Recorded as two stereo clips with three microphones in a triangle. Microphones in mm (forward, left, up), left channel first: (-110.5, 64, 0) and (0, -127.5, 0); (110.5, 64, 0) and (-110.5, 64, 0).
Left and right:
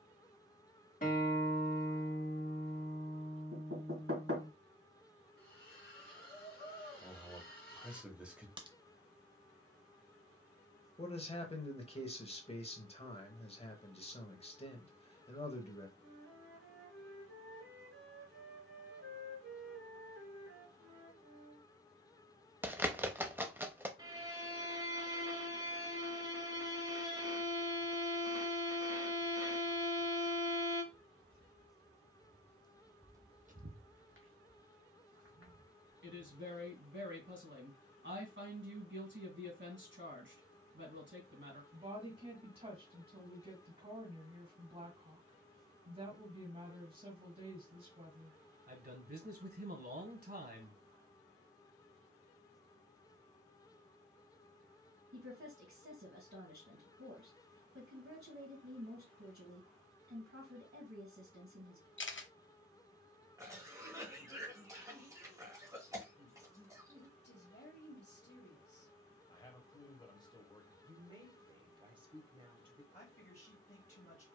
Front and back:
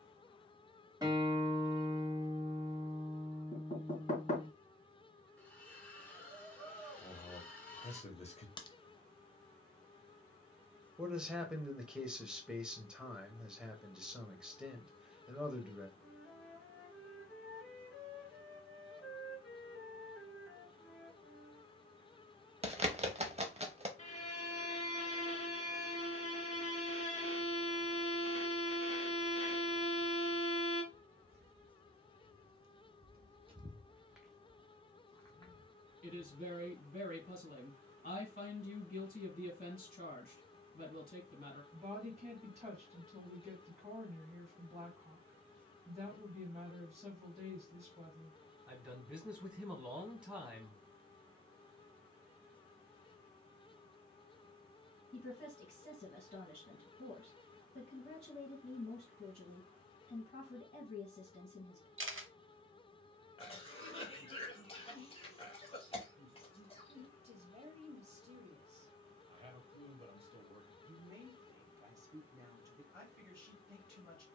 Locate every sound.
1.0 s a guitar: 115° left, 1.9 m
3.5 s knocking: 55° right, 3 m
5.4 s a splash: 85° left, 1.3 m
7.0 s a man speaking: 20° left, 1.0 m
8.6 s a crack: 30° right, 0.6 m
11.0 s a man speaking: 95° left, 1.0 m
16.0 s a flute: 85° right, 3 m
22.6 s a bird: 140° right, 0.6 m
24.0 s a violin: 5° right, 1.1 m
30.9 s footsteps: 150° left, 1.7 m; by 36.4 s 70° right, 2.5 m
36.0 s a woman speaking: 40° right, 2.5 m
41.7 s a woman speaking: 110° right, 1.6 m
48.7 s a man speaking: 95° right, 2 m
55.1 s a woman speaking: 45° right, 2.5 m
62.0 s a camera shutter: 155° left, 0.5 m
63.4 s a cough: 5° right, 0.9 m
67.2 s a woman speaking: 125° left, 1.6 m
69.3 s a man speaking: 165° left, 1.3 m
70.8 s a woman speaking: 115° right, 1.3 m
72.9 s a man speaking: 85° left, 1.4 m